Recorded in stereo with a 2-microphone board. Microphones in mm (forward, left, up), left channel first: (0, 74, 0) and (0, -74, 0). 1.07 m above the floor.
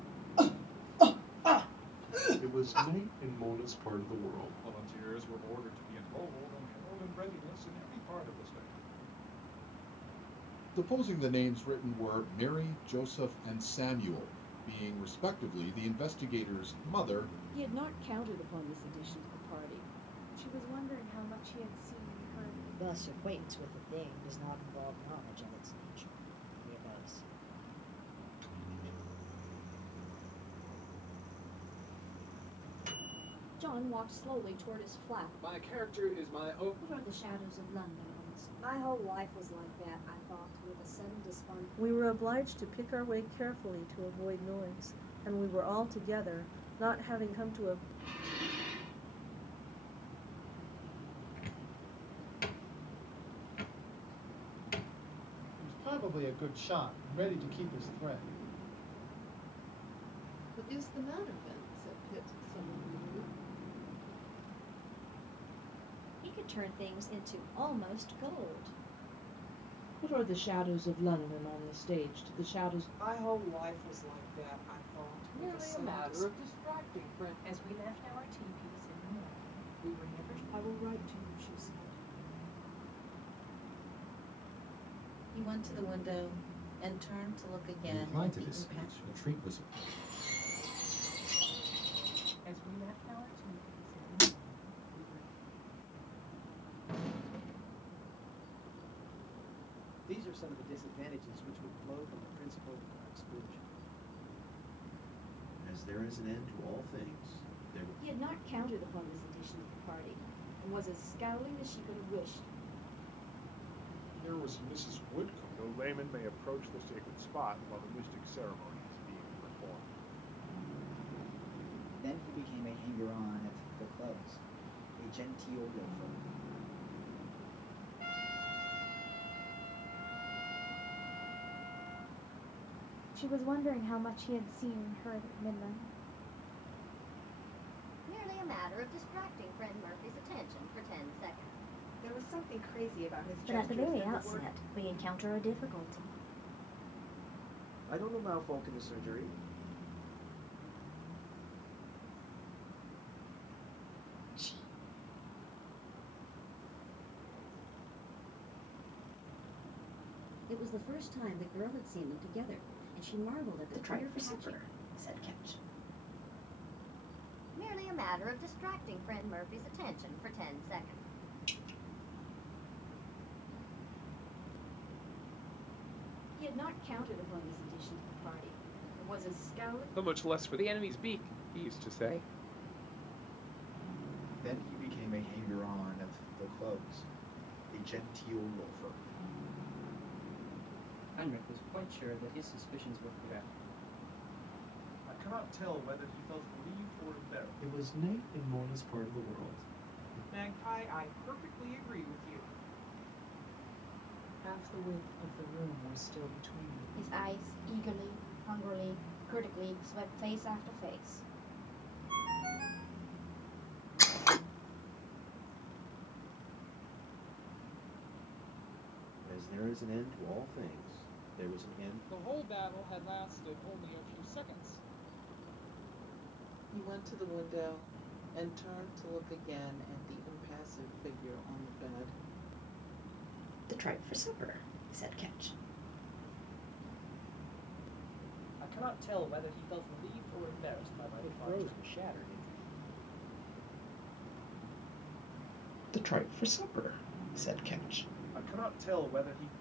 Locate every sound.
0.4 s a shout: 50° right (ahead or behind), 1.7 m; by 2.9 s 10° left (ahead or behind), 1.3 m
2.4 s a man speaking: 20° right (ahead or behind), 3 m
4.6 s a man speaking: 5° left (ahead or behind), 2.5 m
10.8 s a man speaking: 45° left (ahead or behind), 0.9 m
17.5 s a woman speaking: 40° right (ahead or behind), 0.6 m
20.4 s a woman speaking: 15° left (ahead or behind), 1.8 m
22.8 s a man speaking: 55° right (ahead or behind), 0.6 m
28.2 s a microwave: 60° right (ahead or behind), 0.8 m
33.6 s a woman speaking: 35° right (ahead or behind), 1.7 m
35.4 s a man speaking: 15° right (ahead or behind), 3 m
36.8 s a woman speaking: 15° right (ahead or behind), 2.5 m
38.6 s a woman speaking: 20° right (ahead or behind), 2.5 m
41.8 s a woman speaking: 20° right (ahead or behind), 0.6 m
48.0 s dishes clattering: 10° right (ahead or behind), 2 m
51.4 s a cupboard door: 85° left, 0.6 m
55.6 s a man speaking: 40° right (ahead or behind), 1.8 m
60.6 s a woman speaking: 5° left (ahead or behind), 3 m
66.2 s a woman speaking: 50° right (ahead or behind), 1.5 m
70.0 s a woman speaking: 45° left (ahead or behind), 0.7 m
73.0 s a woman speaking: centre (ahead or behind), 2.5 m
75.3 s a woman speaking: 30° right (ahead or behind), 1.0 m
77.4 s a woman speaking: 5° right (ahead or behind), 2.5 m
80.5 s a woman speaking: 70° right (ahead or behind), 1.0 m
85.3 s a woman speaking: 10° right (ahead or behind), 2.5 m
87.9 s a man speaking: 20° right (ahead or behind), 4 m
89.7 s a bird: 35° right (ahead or behind), 2 m
92.4 s a woman speaking: 15° right (ahead or behind), 3.5 m
94.2 s breaking glass: 15° left (ahead or behind), 1.5 m
96.9 s an explosion: 5° left (ahead or behind), 0.6 m
100.1 s a man speaking: centre (ahead or behind), 1.5 m
105.6 s a man speaking: 5° left (ahead or behind), 2.5 m
108.0 s a woman speaking: 55° right (ahead or behind), 1.4 m
114.2 s a man speaking: 40° right (ahead or behind), 1.7 m
115.6 s a man speaking: 15° right (ahead or behind), 0.6 m
122.0 s a man speaking: 25° right (ahead or behind), 1.4 m
128.0 s a trumpet: 70° right (ahead or behind), 0.8 m
133.2 s a woman speaking: 15° left (ahead or behind), 0.5 m
138.1 s a woman speaking: 20° right (ahead or behind), 1.8 m
142.0 s a woman speaking: 10° left (ahead or behind), 3 m
143.5 s a woman speaking: 15° left (ahead or behind), 1.3 m
147.9 s a man speaking: 25° right (ahead or behind), 0.8 m
154.4 s whispering: 5° left (ahead or behind), 0.6 m
160.5 s a woman speaking: 70° right (ahead or behind), 0.9 m
163.7 s a woman speaking: 20° right (ahead or behind), 3 m
167.6 s a woman speaking: 15° right (ahead or behind), 1.0 m
171.5 s dripping: 30° right (ahead or behind), 2.5 m
176.4 s a woman speaking: 5° right (ahead or behind), 1.9 m
180.0 s a woman speaking: 5° left (ahead or behind), 0.5 m
184.4 s a man speaking: 5° right (ahead or behind), 3.5 m
191.2 s a man speaking: 75° right (ahead or behind), 1.4 m
195.1 s a man speaking: 25° right (ahead or behind), 3 m
197.6 s a man speaking: 30° right (ahead or behind), 3 m
200.3 s a woman speaking: centre (ahead or behind), 1.5 m
204.4 s a woman speaking: 15° right (ahead or behind), 1.8 m
207.0 s a woman speaking: 25° right (ahead or behind), 1.7 m
212.1 s a ringtone: 30° right (ahead or behind), 0.6 m
214.0 s scissors: 20° left (ahead or behind), 0.5 m
219.2 s a man speaking: 55° right (ahead or behind), 0.8 m
222.1 s a woman speaking: 40° left (ahead or behind), 0.6 m
226.7 s a woman speaking: 20° right (ahead or behind), 1.8 m
233.7 s a woman speaking: 60° right (ahead or behind), 1.3 m
238.6 s a man speaking: 35° left (ahead or behind), 0.9 m
241.2 s a man speaking: 65° right (ahead or behind), 0.6 m
245.9 s a woman speaking: 50° left (ahead or behind), 0.8 m
248.3 s a man speaking: 15° right (ahead or behind), 2.0 m